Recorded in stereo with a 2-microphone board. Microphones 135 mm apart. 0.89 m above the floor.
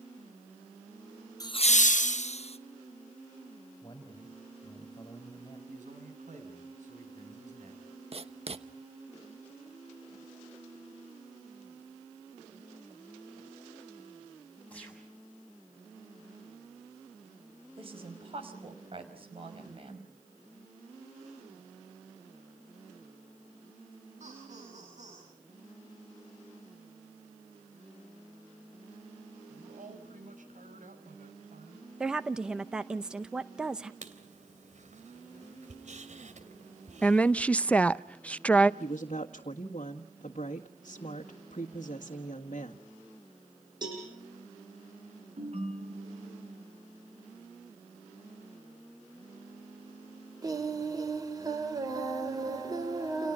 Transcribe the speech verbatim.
One day, one fellow in the net is only a plaything, so he brings his net. This is impossible, cried the small young man. There happened to him at that instant what does happen. And then she sat, stride. He was about twenty-one, a bright, smart, prepossessing young man.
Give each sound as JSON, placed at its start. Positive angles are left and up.
{"t": 1.4, "sound": "laughter", "side_deg": 25, "distance_m": 0.6}
{"t": 3.8, "sound": "a man speaking", "side_deg": 30, "distance_m": 4.5}
{"t": 5.7, "sound": "a man speaking", "side_deg": -70, "distance_m": 7.0}
{"t": 8.1, "sound": "writing", "side_deg": -45, "distance_m": 1.3}
{"t": 14.7, "sound": "a gunshot", "side_deg": 10, "distance_m": 6.0}
{"t": 17.8, "sound": "a woman speaking", "side_deg": -45, "distance_m": 5.5}
{"t": 24.2, "sound": "laughter", "side_deg": -60, "distance_m": 7.0}
{"t": 29.5, "sound": "a man speaking", "side_deg": -70, "distance_m": 6.5}
{"t": 32.0, "sound": "a woman speaking", "side_deg": -5, "distance_m": 0.7}
{"t": 34.0, "sound": "writing", "side_deg": -60, "distance_m": 3.0}
{"t": 37.0, "sound": "a woman speaking", "side_deg": 10, "distance_m": 0.6}
{"t": 38.8, "sound": "a woman speaking", "side_deg": 60, "distance_m": 1.7}
{"t": 43.8, "sound": "a cowbell", "side_deg": -30, "distance_m": 9.0}
{"t": 45.4, "sound": "a ringtone", "side_deg": -50, "distance_m": 4.5}
{"t": 50.4, "sound": "singing", "side_deg": -30, "distance_m": 3.0}